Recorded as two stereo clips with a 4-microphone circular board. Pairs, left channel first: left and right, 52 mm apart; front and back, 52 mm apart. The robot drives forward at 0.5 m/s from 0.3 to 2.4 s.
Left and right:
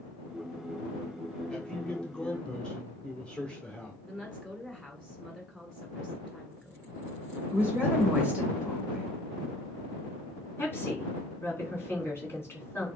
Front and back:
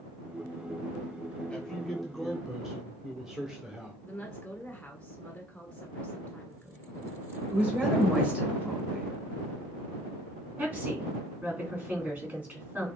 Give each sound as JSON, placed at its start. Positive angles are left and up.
{"t": 1.5, "sound": "a man speaking", "azimuth_deg": 45, "distance_m": 1.1}
{"t": 4.0, "sound": "a woman speaking", "azimuth_deg": -25, "distance_m": 1.3}
{"t": 7.5, "sound": "a woman speaking", "azimuth_deg": -135, "distance_m": 1.6}
{"t": 10.6, "sound": "a woman speaking", "azimuth_deg": 130, "distance_m": 2.0}